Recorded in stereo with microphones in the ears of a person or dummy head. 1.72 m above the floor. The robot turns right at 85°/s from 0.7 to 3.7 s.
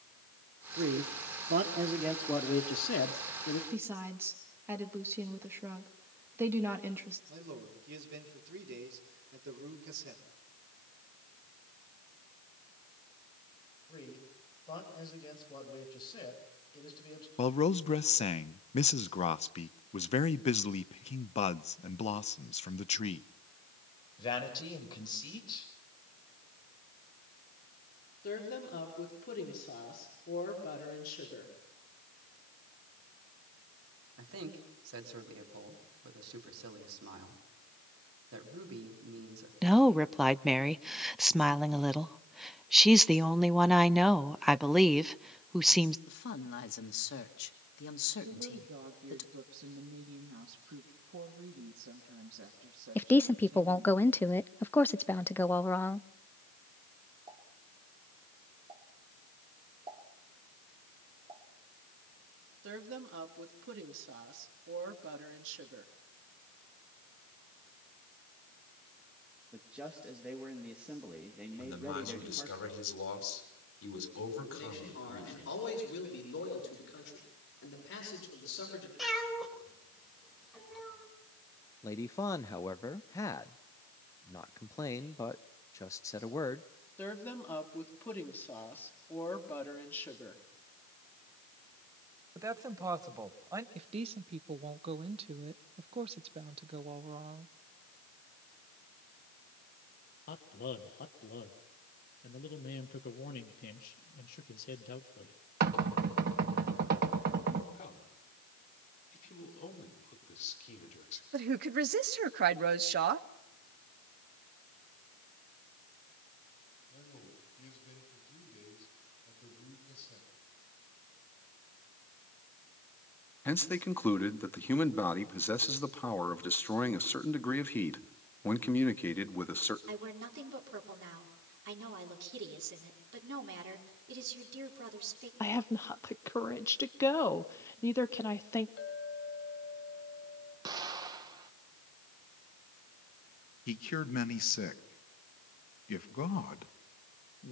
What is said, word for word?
Three, but as against what we've just said, besides, added Lucien with a shrug, they do not interest. My lord, he has been for three days at the Rue Cassette. Three, but as against what we've just said, it is to be observed. While Rosebreast sang, Missus Grosbeak was very busily picking buds and blossoms from the tree. Vanity and conceit? Serve them up with pudding sauce or butter and sugar. I think, said Sir Leopold with a supercilious smile, that Ruby means... No, replied Mary, smiling a little. She's the only one I know, I believe, who seems... The fun lies in the search, the uncertainty. If decent people won't go into it, of course it's bound to go all wrong. Serve them up with pudding sauce or butter and sugar. But just as they were in the assembly, they made ready their departure. When the Majo discovered his loss, he was overcome with grief. And always will be loyal to the country, and the passage of the suffrage of... Lady Fawn, however, had not complained, but just said a word. Serve them up with pudding sauce or butter and sugar. But that's impossible. I... If decent people won't go into it, of course it's bound to go all wrong. Hot blood, hot blood. And the little man took a warning pinch and shook his head doubtfully. Come, if you will only put this scheme into execution. But who could resist her? Cried Rose Shaw. My lord, he has been for three days at the Rue Cassette. Hence they concluded that the human body possesses the power of destroying a certain degree of heat when communicated with a certain... I wear nothing but purple now. I know I look hideous in it, but no matter. It is your dear brother's fate. I have not the courage to go. Neither can I think... He cured many sick. If God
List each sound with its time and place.
0.8 s a man speaking: 130° right, 1.5 m; by 3.6 s 115° left, 1.5 m
3.7 s a woman speaking: 15° right (ahead or behind), 2.5 m
7.3 s a man speaking: 60° right (ahead or behind), 5.5 m
13.9 s a man speaking: 25° left (ahead or behind), 7.5 m
17.4 s a man speaking: 40° left (ahead or behind), 0.7 m
24.2 s a man speaking: 25° left (ahead or behind), 6.5 m
28.2 s a woman speaking: 50° left (ahead or behind), 5 m
34.2 s a man speaking: 85° right, 5 m
39.6 s a woman speaking: centre (ahead or behind), 0.7 m
46.1 s a woman speaking: 65° left (ahead or behind), 1.7 m
48.2 s a woman speaking: 80° right, 3 m
53.0 s a woman speaking: 10° left (ahead or behind), 0.6 m
57.3 s a pop: 30° right (ahead or behind), 3.5 m
62.6 s a woman speaking: 70° right (ahead or behind), 3 m
69.5 s a man speaking: 5° right (ahead or behind), 3 m
71.6 s a man speaking: 80° left, 6 m
74.5 s a man speaking: 65° left (ahead or behind), 7.5 m
79.0 s a cat meowing: centre (ahead or behind), 4.5 m
81.8 s a man speaking: 15° left (ahead or behind), 0.6 m
87.0 s a woman speaking: 10° left (ahead or behind), 3 m
92.3 s a man speaking: 15° right (ahead or behind), 1.7 m
93.8 s a woman speaking: 35° right (ahead or behind), 1.0 m
100.3 s a man speaking: 50° left (ahead or behind), 1.6 m
105.6 s knocking: 55° right (ahead or behind), 2 m
107.7 s a man speaking: 40° left (ahead or behind), 6 m
111.3 s a woman speaking: 55° right (ahead or behind), 0.9 m
116.9 s a man speaking: 35° left (ahead or behind), 9.5 m
123.5 s a man speaking: 15° left (ahead or behind), 1.1 m
129.9 s a woman speaking: 65° right (ahead or behind), 5 m
135.4 s a woman speaking: 15° left (ahead or behind), 0.9 m
138.8 s a clink: 65° left (ahead or behind), 6.5 m
140.7 s an explosion: 25° right (ahead or behind), 1.5 m
143.7 s a man speaking: 50° left (ahead or behind), 1.2 m